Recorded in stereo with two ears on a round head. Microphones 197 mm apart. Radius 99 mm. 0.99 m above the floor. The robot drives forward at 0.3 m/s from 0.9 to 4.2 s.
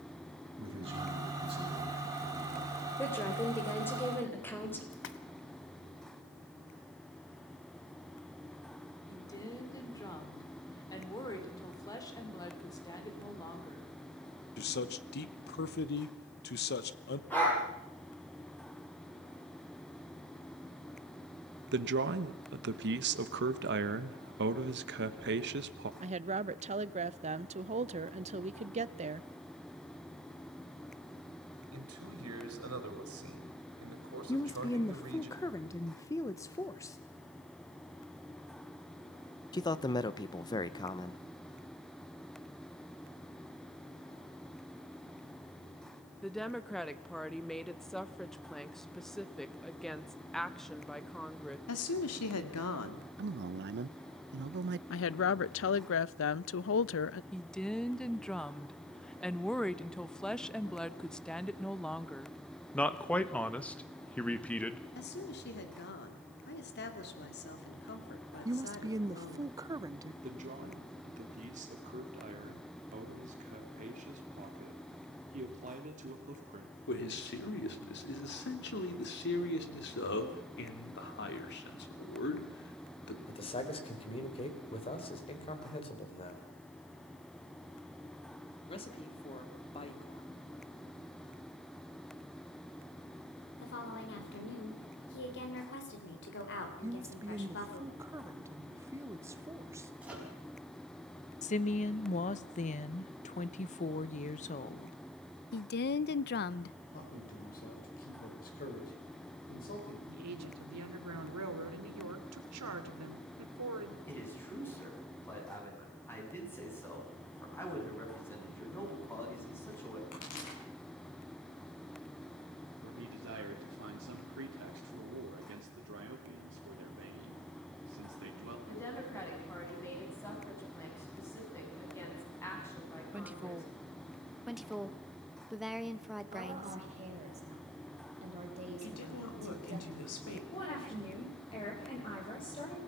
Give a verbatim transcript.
The dragon began to give an account. He dimmed and drunk, and worried until flesh and blood could stand it no longer. To such deep perfidy, to such un... Then drawing the piece of curved iron out of his capacious pocket, I had Robert telegraph them to hold her until we could get there. In two years, another was seen. In the course you of must be in the, the full region. current and feel its force. She thought the meadow people very common. The Democratic Party made its suffrage plank specific against action by Congress. As soon as she had gone, I'm alone, Lyman. And although my I had Robert telegraph them to hold her. He dinned and drummed, and worried until flesh and blood could stand it no longer. Not quite honest, he repeated. As soon as she had gone, I established myself in comfort by You must be in the full current. The drawing, the piece of curved iron out of his capacious pocket, he applied it to a hoofprint. But his seriousness is essentially the seriousness of, in the higher sense of the word, the that the Sagas can communicate with us is incomprehensible to them. Recipe for bike. The following afternoon, he again requested me to go out and get some fresh buffalo. Current and feel its force. Simeon was then twenty-four years old. He dinned and drummed. Talking to himself to keep up his courage. Consulting. The agent of the Underground Railroad in New York took charge of them. Reported. It is true, sir, replied Avenant. I did say so, for I would have represented your noble qualities in such a way. For he desired to find some pretext for war against the Dryopians for their vain, since they dwelt. The Democratic Party made its suffrage plank specific against action by twenty-four. twenty-four. Bavarian fried brains. Our hairs and our days. He did not look into this week. One afternoon, Eric and Ivor started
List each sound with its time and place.
0.6 s a man speaking: 25° right (ahead or behind), 5.5 m; by 2.8 s 30° right (ahead or behind), 5 m
3.0 s a woman speaking: 10° left (ahead or behind), 4 m
4.9 s a splash: 60° left (ahead or behind), 1.4 m
9.1 s a woman speaking: 15° left (ahead or behind), 3.5 m
14.6 s a man speaking: 50° left (ahead or behind), 1.0 m
17.3 s a dog barking: 10° left (ahead or behind), 9.5 m
21.7 s a man speaking: 50° right (ahead or behind), 1.1 m
26.0 s a woman speaking: 30° right (ahead or behind), 0.7 m
31.7 s a man speaking: 70° right (ahead or behind), 4 m
34.3 s a woman speaking: 15° left (ahead or behind), 0.7 m
39.5 s a man speaking: 20° left (ahead or behind), 0.7 m
46.2 s a woman speaking: centre (ahead or behind), 0.6 m
51.7 s a woman speaking: 75° left (ahead or behind), 2.5 m
53.2 s a man speaking: 50° right (ahead or behind), 0.5 m
54.9 s a woman speaking: 60° left (ahead or behind), 0.5 m
57.3 s a woman speaking: 5° left (ahead or behind), 0.7 m
62.7 s a man speaking: 5° left (ahead or behind), 1.3 m
65.0 s a woman speaking: 50° left (ahead or behind), 2.5 m
68.5 s a woman speaking: 15° right (ahead or behind), 0.5 m
70.2 s a man speaking: 35° right (ahead or behind), 2.0 m
76.9 s a man speaking: 50° left (ahead or behind), 3 m
83.3 s a man speaking: 25° left (ahead or behind), 3.5 m
88.7 s a man speaking: 25° left (ahead or behind), 2.5 m
93.6 s a woman speaking: 55° left (ahead or behind), 3.5 m
96.8 s a woman speaking: 15° right (ahead or behind), 1.3 m
100.0 s a microwave: 5° right (ahead or behind), 6 m
101.4 s a woman speaking: 35° left (ahead or behind), 0.9 m
105.5 s a woman speaking: 45° left (ahead or behind), 0.6 m
106.9 s a man speaking: 40° left (ahead or behind), 5.5 m
110.1 s a woman speaking: 80° right, 3 m
114.1 s a man speaking: 10° left (ahead or behind), 7 m
120.1 s a pop: 85° left, 9 m
122.8 s a man speaking: 60° right (ahead or behind), 3 m
128.7 s a woman speaking: 10° left (ahead or behind), 7 m
133.1 s a woman speaking: 10° right (ahead or behind), 1.0 m
134.5 s a woman speaking: centre (ahead or behind), 1.2 m
136.3 s a woman speaking: 35° right (ahead or behind), 4.5 m
138.8 s a woman speaking: 75° left (ahead or behind), 4 m
140.5 s a woman speaking: 25° left (ahead or behind), 4 m